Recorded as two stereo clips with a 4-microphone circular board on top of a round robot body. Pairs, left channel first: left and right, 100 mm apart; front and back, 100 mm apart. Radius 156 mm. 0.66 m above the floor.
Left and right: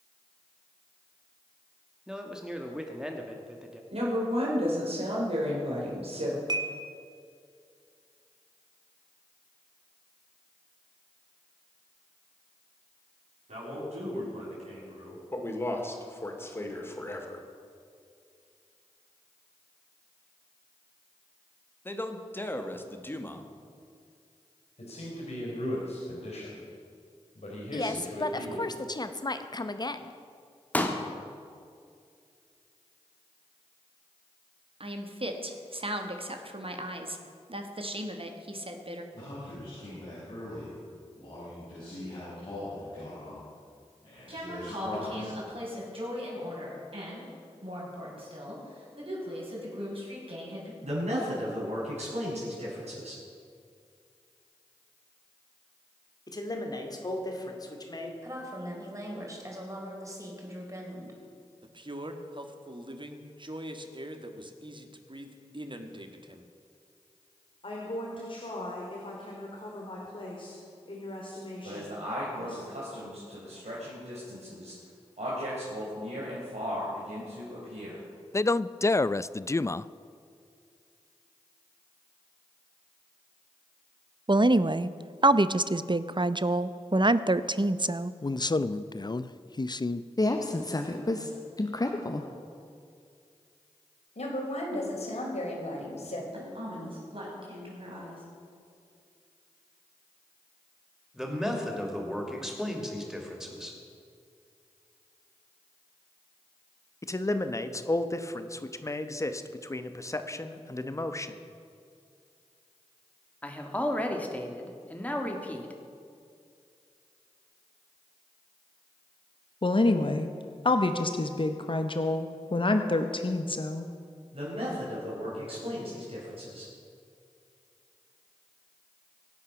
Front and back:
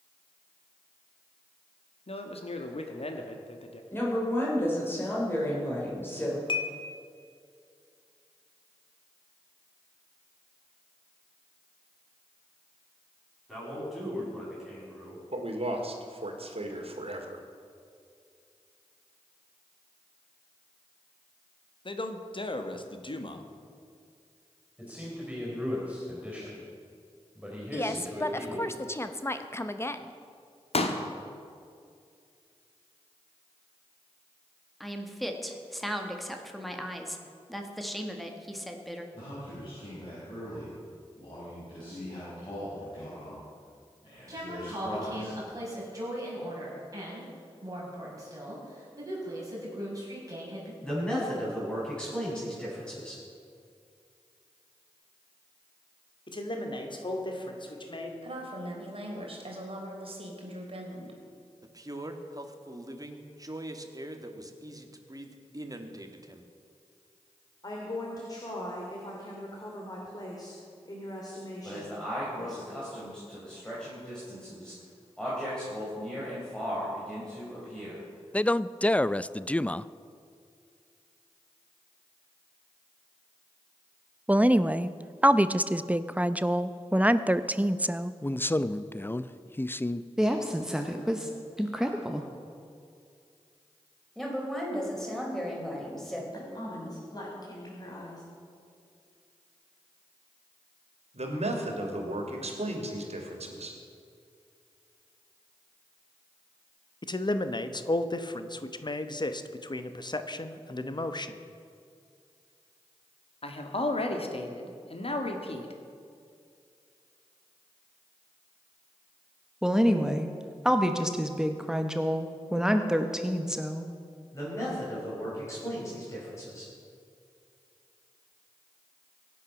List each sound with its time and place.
2.1 s a man speaking: 5° right, 1.4 m
3.9 s a woman speaking: 70° right, 4 m
6.5 s dishes clattering: 40° right, 1.3 m
13.5 s a man speaking: 95° right, 7 m
15.3 s a man speaking: 160° left, 2 m
21.9 s a man speaking: 25° left, 1.6 m
24.8 s a man speaking: 95° left, 4 m
27.7 s a woman speaking: 55° left, 0.9 m
30.7 s a pop: 15° left, 1.3 m
34.8 s a woman speaking: 90° right, 1.7 m
39.1 s a man speaking: 45° left, 7 m
44.3 s a woman speaking: 125° right, 6 m
50.8 s a man speaking: 80° right, 6.5 m
56.3 s a man speaking: 40° left, 2.5 m
58.2 s a woman speaking: 150° right, 3.5 m
61.6 s a man speaking: 130° right, 1.6 m
67.6 s a woman speaking: 55° left, 2.5 m
71.7 s a man speaking: 85° right, 3.5 m
78.3 s a man speaking: 65° left, 0.5 m
84.3 s a woman speaking: 110° right, 0.7 m
88.2 s a man speaking: 65° left, 0.7 m
90.2 s a woman speaking: 100° left, 1.2 m
94.2 s a woman speaking: 85° left, 4 m
96.3 s a woman speaking: 55° right, 6 m
101.1 s a man speaking: 175° right, 2.5 m
107.0 s a man speaking: 35° left, 1.0 m
113.4 s a man speaking: 15° left, 1.8 m
119.6 s a woman speaking: 95° left, 1.1 m
124.3 s a man speaking: 60° right, 5 m